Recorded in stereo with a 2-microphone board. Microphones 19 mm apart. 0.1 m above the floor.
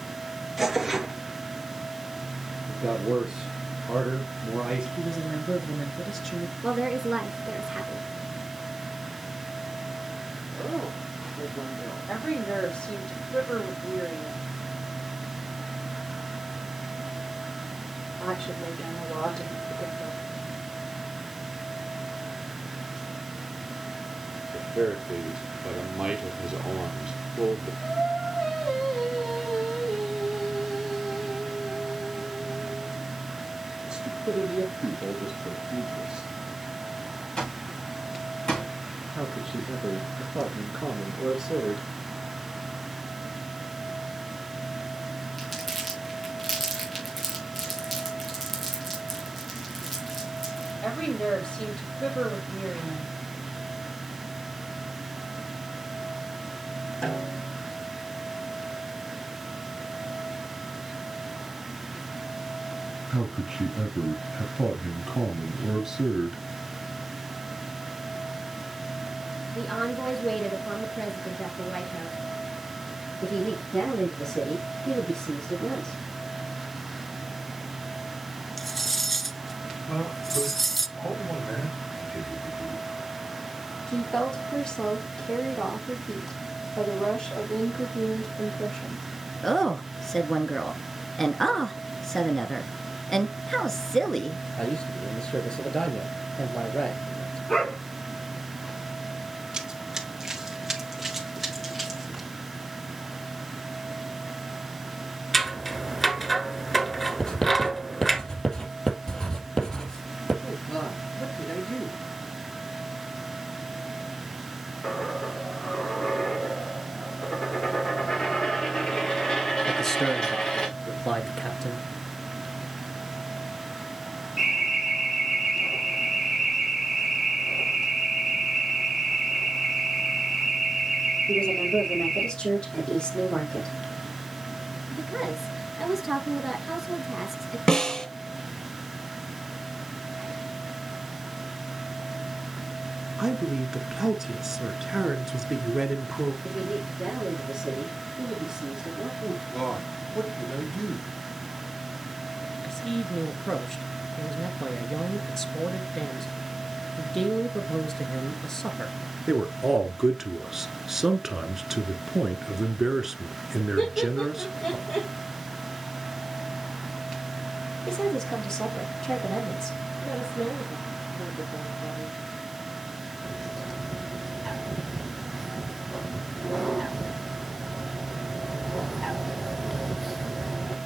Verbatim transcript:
It got worse, harder, more ice. He was a member of the Methodist Church. While there is life, there is habit. Oh, said one girl. Every nerve seemed to quiver with weariness. I should lay down a law to forget that. Pericles, by the might of his arms, pulled the stupidity of people was prodigious. How could she ever have thought in common or absurd? Every nerve seemed to quiver with weariness. How could she ever have thought him common or absurd? The envoys waited upon the president at the White House. If he leaked down into the city, he would be seized at once. Well, hold on one minute. He felt herself carried off her feet by the rush of incoherent impression. Oh, said one girl. And ah, said another. And how silly. I used to be in the service of a daimyo, and my rank. Oh God, what did I do? At the stern, replied the captain. He was a member of the Methodist Church at East Newmarket. Because I was talking about household tasks. I believe that Plautius or Terence was being read in prose. If he leaked down into the city, he would be seized at one point. God, what could I do? As evening approached, he was met by a young and sportive damsel who gaily proposed to him a supper. They were all good to us, sometimes to the point of embarrassment in their generous... Besides, he's come to supper. Tripe and onions. Let us know about it.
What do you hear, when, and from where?
0.6 s tearing paper: 5° right (ahead or behind), 2 m
2.7 s a man speaking: 25° right (ahead or behind), 2 m
5.0 s a woman speaking: 15° left (ahead or behind), 1.6 m
6.6 s a woman speaking: 25° right (ahead or behind), 1.7 m
10.5 s a woman speaking: 50° left (ahead or behind), 6.5 m
12.1 s a woman speaking: 70° left (ahead or behind), 4 m
18.2 s a woman speaking: 40° left (ahead or behind), 6 m
24.5 s a man speaking: 55° right (ahead or behind), 2 m
27.8 s singing: 10° left (ahead or behind), 4 m
33.9 s a man speaking: 30° right (ahead or behind), 2.5 m
37.4 s an alarm clock: 60° left (ahead or behind), 5 m
39.1 s a man speaking: 10° right (ahead or behind), 4 m
45.4 s crumpling: 20° left (ahead or behind), 2.5 m
50.8 s a woman speaking: 65° left (ahead or behind), 3.5 m
57.0 s a snare drum: 50° left (ahead or behind), 6.5 m
63.1 s a man speaking: 30° right (ahead or behind), 1.5 m
69.5 s a woman speaking: 15° left (ahead or behind), 1.9 m
73.2 s a woman speaking: 35° left (ahead or behind), 3.5 m
78.6 s cutlery clinking: 10° left (ahead or behind), 0.8 m
79.9 s a man speaking: 55° left (ahead or behind), 6.5 m
83.9 s a woman speaking: 45° left (ahead or behind), 5 m
89.4 s a woman speaking: 20° left (ahead or behind), 1.1 m
94.6 s a man speaking: 60° left (ahead or behind), 2.5 m
97.5 s a dog barking: 60° left (ahead or behind), 4.5 m
99.5 s running footsteps: 40° right (ahead or behind), 2 m; by 102.3 s 5° left (ahead or behind), 4.5 m
105.3 s scissors: 5° left (ahead or behind), 1.2 m
107.2 s writing: 50° left (ahead or behind), 4 m
110.4 s a man speaking: 40° left (ahead or behind), 2.5 m
114.8 s a dropped coin: 45° left (ahead or behind), 3 m
119.7 s a man speaking: 25° left (ahead or behind), 1.6 m
124.4 s an alarm: 15° right (ahead or behind), 5 m
131.3 s a woman speaking: 60° left (ahead or behind), 4.5 m
134.9 s a woman speaking: 5° right (ahead or behind), 2 m
137.7 s a snare drum: 40° left (ahead or behind), 1.0 m
143.2 s a woman speaking: 20° right (ahead or behind), 1.5 m
146.4 s a woman speaking: 20° right (ahead or behind), 3.5 m
149.2 s a man speaking: 35° left (ahead or behind), 3 m
152.6 s a man speaking: 25° left (ahead or behind), 1.3 m
159.3 s a man speaking: 20° right (ahead or behind), 1.1 m
163.8 s laughter: 40° left (ahead or behind), 6 m
167.9 s a woman speaking: 40° left (ahead or behind), 4.5 m
170.0 s a woman speaking: 65° left (ahead or behind), 4 m
173.2 s a bird: centre (ahead or behind), 2.5 m